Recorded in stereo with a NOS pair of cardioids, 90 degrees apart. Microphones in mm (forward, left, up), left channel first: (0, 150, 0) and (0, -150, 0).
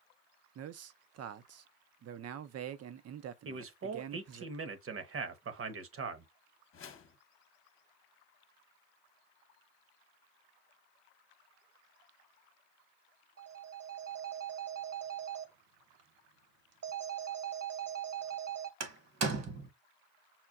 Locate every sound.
0.6 s a man speaking: 60° right, 0.6 m
3.5 s a man speaking: 45° right, 1.0 m
6.7 s a whoosh: 45° left, 0.9 m
13.4 s a phone ringing: 55° right, 1.1 m
18.8 s a door slam: 55° right, 1.2 m